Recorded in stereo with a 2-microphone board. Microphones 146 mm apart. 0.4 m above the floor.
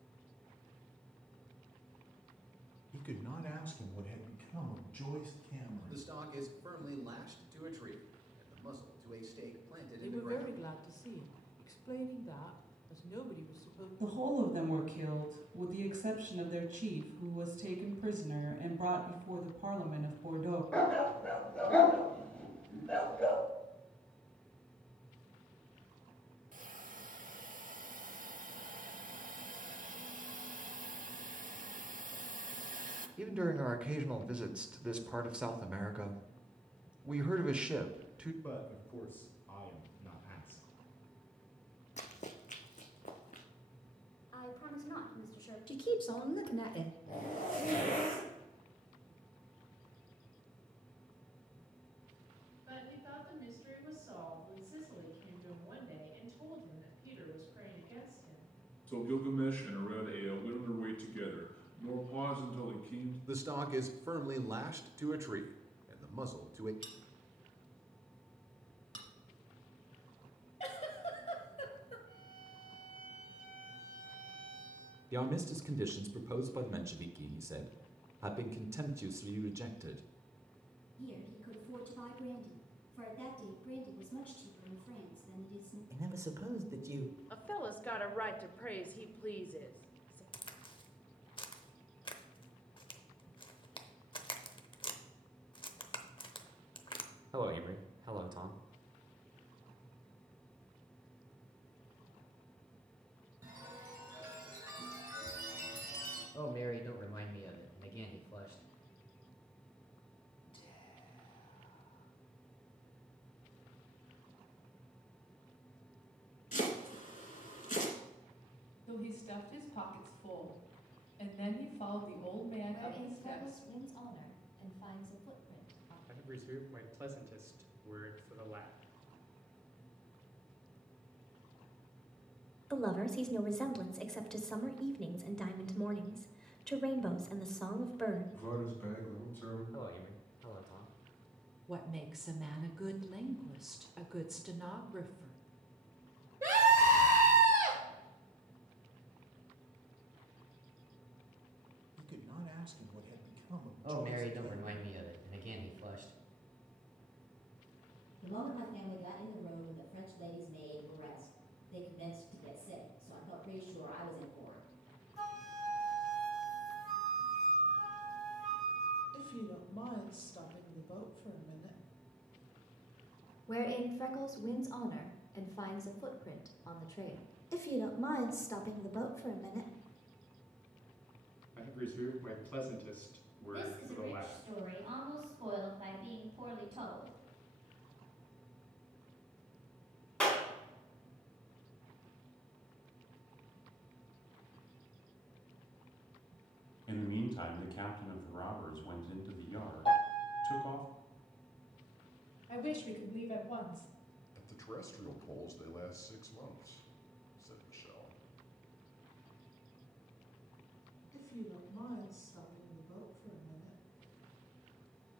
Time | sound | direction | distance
2.9 | a man speaking | 10° left (ahead or behind) | 0.9 m
5.9 | a man speaking | 25° right (ahead or behind) | 1.8 m
10.0 | a woman speaking | 25° left (ahead or behind) | 1.2 m
14.0 | a woman speaking | 65° right (ahead or behind) | 1.6 m
20.7 | a dog barking | 10° left (ahead or behind) | 1.9 m
26.5 | a hiss | 65° right (ahead or behind) | 0.8 m
33.2 | a man speaking | 5° right (ahead or behind) | 1.0 m
38.4 | a man speaking | 15° left (ahead or behind) | 1.8 m
42.0 | running footsteps | 55° left (ahead or behind) | 0.9 m
44.3 | a woman speaking | 25° left (ahead or behind) | 1.9 m
45.7 | a man speaking | 35° left (ahead or behind) | 1.1 m
47.1 | a zipper | 70° left (ahead or behind) | 3 m
52.7 | a woman speaking | 25° right (ahead or behind) | 3 m
58.9 | a man speaking | 10° left (ahead or behind) | 4 m
63.3 | a man speaking | 20° right (ahead or behind) | 0.9 m
66.8 | a bell | 40° left (ahead or behind) | 1.7 m
70.6 | a giggle | 50° left (ahead or behind) | 1.4 m
72.1 | a violin | 70° left (ahead or behind) | 5 m
75.1 | a man speaking | 20° right (ahead or behind) | 0.9 m
81.0 | a woman speaking | 10° left (ahead or behind) | 4.5 m
85.9 | a man speaking | 20° right (ahead or behind) | 1.1 m
87.3 | a woman speaking | 10° left (ahead or behind) | 0.8 m
90.3 | a crack | 35° left (ahead or behind) | 0.8 m
97.3 | a man speaking | 30° right (ahead or behind) | 0.9 m
103.4 | a chime | 20° right (ahead or behind) | 5 m
106.3 | a man speaking | 25° left (ahead or behind) | 1.1 m
110.5 | whispering | 40° left (ahead or behind) | 2.5 m
116.5 | chopping | 65° left (ahead or behind) | 2 m
118.9 | a woman speaking | 55° left (ahead or behind) | 2.5 m
122.7 | a woman speaking | 35° left (ahead or behind) | 2.5 m
126.1 | a man speaking | 20° right (ahead or behind) | 1.2 m
132.7 | a woman speaking | 5° left (ahead or behind) | 1.2 m
138.3 | a man speaking | 15° left (ahead or behind) | 4 m
139.7 | a man speaking | 30° left (ahead or behind) | 0.9 m
141.7 | a woman speaking | centre (ahead or behind) | 0.8 m
146.4 | a scream | 20° right (ahead or behind) | 1.7 m
152.0 | a man speaking | 35° right (ahead or behind) | 1.2 m
153.8 | a man speaking | 55° right (ahead or behind) | 1.5 m
158.2 | a woman speaking | 75° left (ahead or behind) | 3.5 m
165.2 | a flute | centre (ahead or behind) | 2.5 m
169.1 | a woman speaking | 40° left (ahead or behind) | 1.8 m
173.5 | a woman speaking | 25° left (ahead or behind) | 1.0 m
177.5 | a woman speaking | 20° left (ahead or behind) | 1.3 m
181.6 | a man speaking | 10° left (ahead or behind) | 3 m
183.5 | a woman speaking | 30° right (ahead or behind) | 2 m
190.2 | a clap | 5° left (ahead or behind) | 4 m
196.9 | a man speaking | 30° left (ahead or behind) | 1.8 m
199.8 | a piano | 35° left (ahead or behind) | 3.5 m
202.5 | a woman speaking | 60° left (ahead or behind) | 2.5 m
204.3 | a man speaking | 25° left (ahead or behind) | 1.3 m
211.1 | a woman speaking | 20° left (ahead or behind) | 3.5 m